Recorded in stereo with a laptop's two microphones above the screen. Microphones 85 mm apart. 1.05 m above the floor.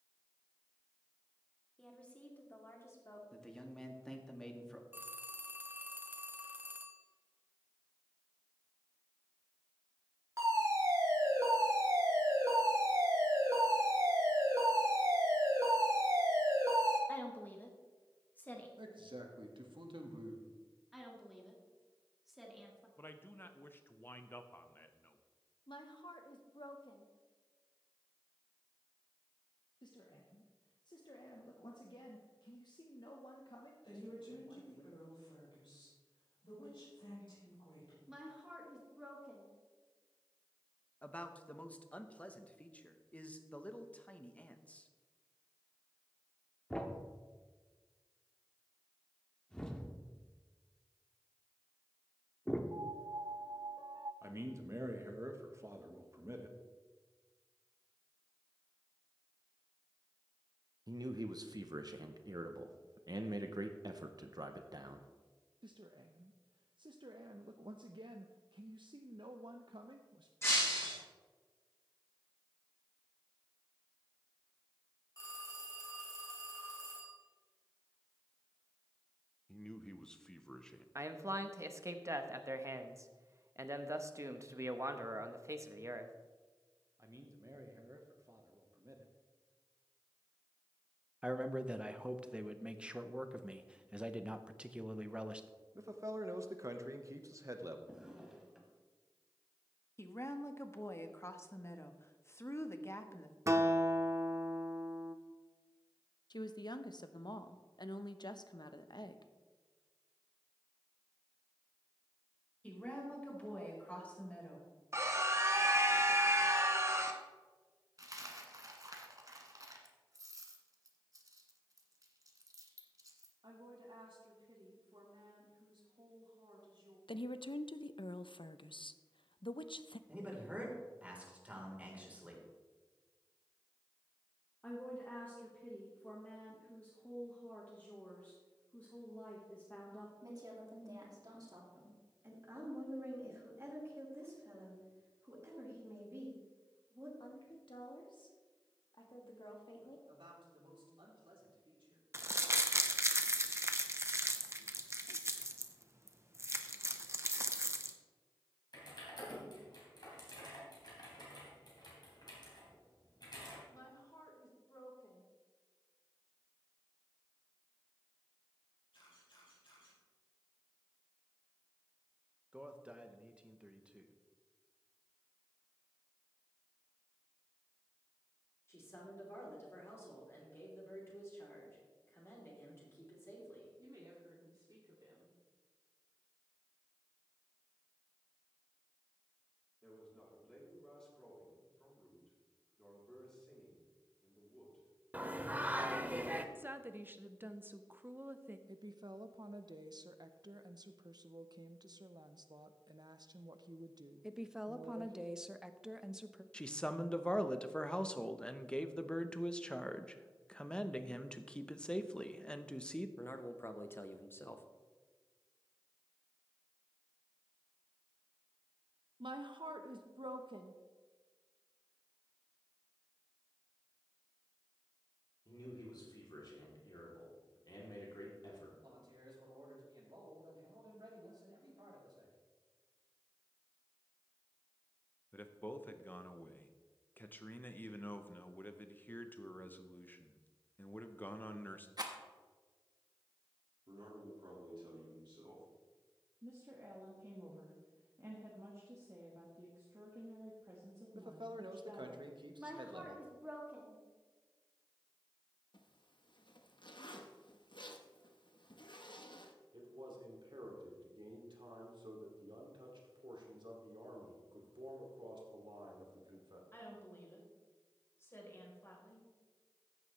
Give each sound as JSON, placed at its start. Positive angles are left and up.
{"t": 1.8, "sound": "a woman speaking", "side_deg": 10, "distance_m": 3.0}
{"t": 3.3, "sound": "a man speaking", "side_deg": 10, "distance_m": 2.0}
{"t": 4.9, "sound": "a phone ringing", "side_deg": -20, "distance_m": 1.1}
{"t": 10.4, "sound": "a fire alarm", "side_deg": -40, "distance_m": 4.5}
{"t": 17.1, "sound": "a woman speaking", "side_deg": 20, "distance_m": 1.0}
{"t": 18.8, "sound": "a man speaking", "side_deg": -70, "distance_m": 1.7}
{"t": 20.9, "sound": "a woman speaking", "side_deg": -5, "distance_m": 1.8}
{"t": 23.0, "sound": "a man speaking", "side_deg": 25, "distance_m": 0.7}
{"t": 25.7, "sound": "a woman speaking", "side_deg": 65, "distance_m": 1.5}
{"t": 29.8, "sound": "a man speaking", "side_deg": 60, "distance_m": 1.0}
{"t": 33.8, "sound": "a woman speaking", "side_deg": 80, "distance_m": 5.0}
{"t": 38.1, "sound": "a woman speaking", "side_deg": -10, "distance_m": 1.6}
{"t": 41.0, "sound": "a man speaking", "side_deg": 15, "distance_m": 1.1}
{"t": 46.7, "sound": "a thud", "side_deg": 10, "distance_m": 0.8}
{"t": 52.7, "sound": "a piano", "side_deg": -55, "distance_m": 0.6}
{"t": 54.2, "sound": "a man speaking", "side_deg": -35, "distance_m": 1.0}
{"t": 60.9, "sound": "a man speaking", "side_deg": -50, "distance_m": 0.7}
{"t": 65.6, "sound": "a man speaking", "side_deg": -65, "distance_m": 0.7}
{"t": 70.4, "sound": "breaking glass", "side_deg": 30, "distance_m": 4.5}
{"t": 75.2, "sound": "a phone ringing", "side_deg": 45, "distance_m": 4.0}
{"t": 79.5, "sound": "a man speaking", "side_deg": 10, "distance_m": 0.7}
{"t": 81.0, "sound": "a man speaking", "side_deg": -35, "distance_m": 1.0}
{"t": 87.0, "sound": "a man speaking", "side_deg": -40, "distance_m": 1.0}
{"t": 91.2, "sound": "a man speaking", "side_deg": -15, "distance_m": 0.6}
{"t": 95.8, "sound": "a man speaking", "side_deg": -35, "distance_m": 1.1}
{"t": 97.9, "sound": "a drawer", "side_deg": -5, "distance_m": 1.4}
{"t": 100.0, "sound": "a woman speaking", "side_deg": 35, "distance_m": 1.1}
{"t": 103.5, "sound": "a guitar", "side_deg": -35, "distance_m": 0.7}
{"t": 106.3, "sound": "a woman speaking", "side_deg": 55, "distance_m": 0.8}
{"t": 112.6, "sound": "a woman speaking", "side_deg": 15, "distance_m": 4.5}
{"t": 114.9, "sound": "a scream", "side_deg": -35, "distance_m": 0.8}
{"t": 118.0, "sound": "a dropped coin", "side_deg": -45, "distance_m": 1.3}
{"t": 123.4, "sound": "a woman speaking", "side_deg": -75, "distance_m": 5.0}
{"t": 127.1, "sound": "a woman speaking", "side_deg": 75, "distance_m": 0.6}
{"t": 130.1, "sound": "a man speaking", "side_deg": -15, "distance_m": 3.5}
{"t": 134.6, "sound": "a woman speaking", "side_deg": 20, "distance_m": 1.3}
{"t": 140.2, "sound": "a woman speaking", "side_deg": -45, "distance_m": 2.5}
{"t": 142.2, "sound": "a woman speaking", "side_deg": -30, "distance_m": 6.0}
{"t": 147.2, "sound": "a woman speaking", "side_deg": 70, "distance_m": 2.0}
{"t": 150.1, "sound": "a man speaking", "side_deg": -80, "distance_m": 3.5}
{"t": 152.1, "sound": "crumpling", "side_deg": -30, "distance_m": 0.8}
{"t": 158.7, "sound": "typing on a keyboard", "side_deg": 55, "distance_m": 3.0}
{"t": 163.7, "sound": "a woman speaking", "side_deg": 45, "distance_m": 3.5}
{"t": 168.9, "sound": "a camera shutter", "side_deg": 75, "distance_m": 4.5}
{"t": 172.5, "sound": "a man speaking", "side_deg": -15, "distance_m": 0.8}
{"t": 178.7, "sound": "a man speaking", "side_deg": 30, "distance_m": 3.0}
{"t": 183.8, "sound": "a woman speaking", "side_deg": -45, "distance_m": 2.5}
{"t": 189.8, "sound": "a man speaking", "side_deg": 10, "distance_m": 3.0}
{"t": 195.1, "sound": "singing", "side_deg": -20, "distance_m": 0.9}
{"t": 196.6, "sound": "a woman speaking", "side_deg": -25, "distance_m": 0.8}
{"t": 198.7, "sound": "a woman speaking", "side_deg": -55, "distance_m": 0.7}
{"t": 204.2, "sound": "a woman speaking", "side_deg": -5, "distance_m": 0.9}
{"t": 206.5, "sound": "a man speaking", "side_deg": 10, "distance_m": 0.8}
{"t": 213.2, "sound": "a man speaking", "side_deg": 25, "distance_m": 0.7}
{"t": 219.2, "sound": "a woman speaking", "side_deg": -75, "distance_m": 0.7}
{"t": 225.4, "sound": "a man speaking", "side_deg": 55, "distance_m": 3.0}
{"t": 228.8, "sound": "a man speaking", "side_deg": -55, "distance_m": 5.5}
{"t": 235.3, "sound": "a man speaking", "side_deg": 20, "distance_m": 0.7}
{"t": 242.0, "sound": "a rattle", "side_deg": -50, "distance_m": 1.2}
{"t": 243.9, "sound": "a man speaking", "side_deg": -60, "distance_m": 2.0}
{"t": 246.4, "sound": "a woman speaking", "side_deg": -40, "distance_m": 1.5}
{"t": 251.1, "sound": "a man speaking", "side_deg": -65, "distance_m": 1.0}
{"t": 252.6, "sound": "a woman speaking", "side_deg": -20, "distance_m": 2.5}
{"t": 255.7, "sound": "a zipper", "side_deg": 65, "distance_m": 0.8}
{"t": 259.7, "sound": "a man speaking", "side_deg": -70, "distance_m": 2.5}
{"t": 266.7, "sound": "a woman speaking", "side_deg": 30, "distance_m": 4.0}